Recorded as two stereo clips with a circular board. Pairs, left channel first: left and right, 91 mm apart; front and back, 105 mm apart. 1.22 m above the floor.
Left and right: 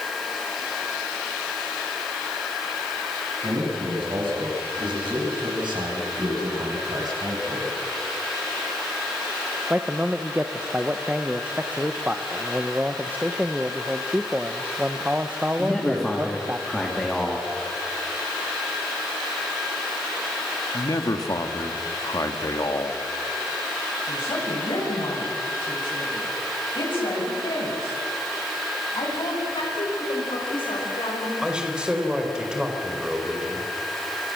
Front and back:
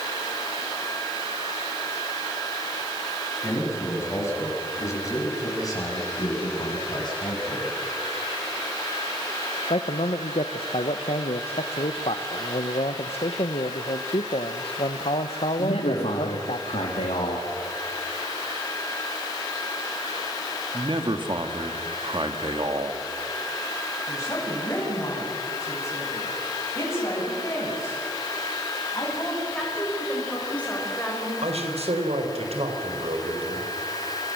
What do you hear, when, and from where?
3.4 s a man speaking: 70° right, 9 m; by 7.8 s 45° right, 7.5 m
9.7 s a man speaking: 20° right, 1.0 m
15.6 s a man speaking: 5° left, 3 m
20.7 s a man speaking: 135° left, 2 m
24.1 s a woman speaking: 60° left, 9.5 m
29.5 s a woman speaking: 75° left, 5.5 m
31.4 s a man speaking: 170° right, 4 m